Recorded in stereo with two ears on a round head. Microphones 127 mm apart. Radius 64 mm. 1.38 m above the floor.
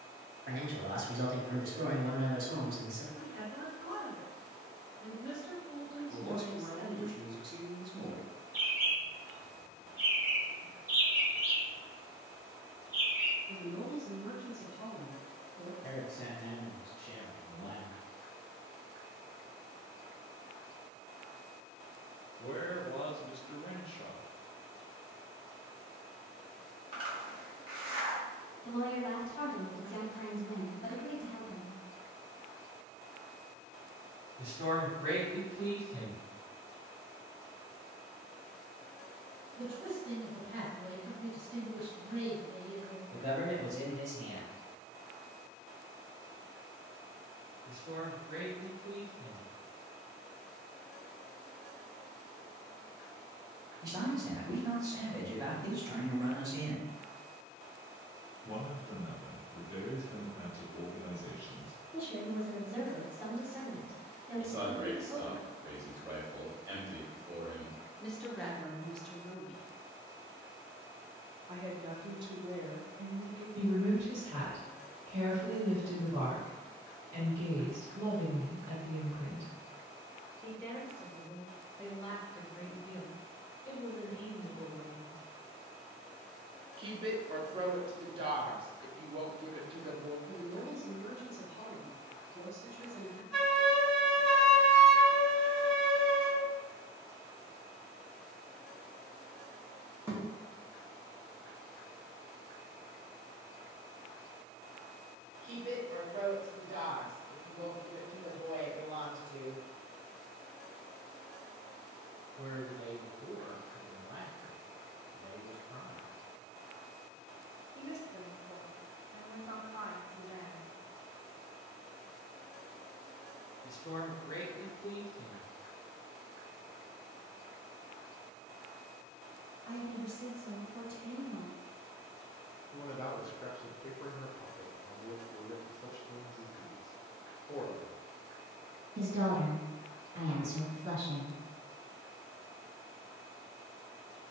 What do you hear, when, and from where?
0.5 s a man speaking: 70° right (ahead or behind), 1.0 m
3.1 s a woman speaking: 35° right (ahead or behind), 1.6 m
6.1 s a man speaking: 30° right (ahead or behind), 0.7 m
8.5 s a bird: 20° right (ahead or behind), 1.0 m
13.5 s a woman speaking: 45° right (ahead or behind), 1.7 m
15.8 s a man speaking: 50° left (ahead or behind), 0.6 m
22.4 s a man speaking: 40° left (ahead or behind), 0.6 m
26.9 s a zipper: 35° right (ahead or behind), 0.9 m
28.6 s a woman speaking: 35° left (ahead or behind), 0.8 m
34.4 s a man speaking: 50° right (ahead or behind), 1.5 m
39.6 s a man speaking: 45° right (ahead or behind), 1.8 m
43.1 s a man speaking: 50° right (ahead or behind), 1.2 m
47.6 s a man speaking: 75° right (ahead or behind), 1.1 m
53.8 s a man speaking: 25° right (ahead or behind), 1.0 m
58.4 s a man speaking: 45° right (ahead or behind), 1.2 m
61.9 s a woman speaking: 15° right (ahead or behind), 1.0 m
64.4 s a man speaking: 20° right (ahead or behind), 0.8 m
68.0 s a woman speaking: 5° left (ahead or behind), 0.6 m
71.5 s a woman speaking: 30° right (ahead or behind), 0.7 m
73.5 s a woman speaking: 40° right (ahead or behind), 1.5 m
80.4 s a woman speaking: 15° left (ahead or behind), 1.0 m
86.8 s a woman speaking: 35° right (ahead or behind), 0.6 m
90.3 s a woman speaking: 20° left (ahead or behind), 1.1 m
93.3 s a flute: centre (ahead or behind), 1.3 m
100.1 s a thud: 15° right (ahead or behind), 0.7 m
105.4 s a woman speaking: 60° right (ahead or behind), 1.2 m
112.4 s a man speaking: 40° right (ahead or behind), 1.5 m
117.8 s a woman speaking: 25° right (ahead or behind), 0.7 m
123.6 s a man speaking: 25° left (ahead or behind), 0.6 m
129.7 s a woman speaking: 40° right (ahead or behind), 1.7 m
132.7 s a man speaking: 25° left (ahead or behind), 0.5 m
138.9 s a woman speaking: 45° right (ahead or behind), 1.8 m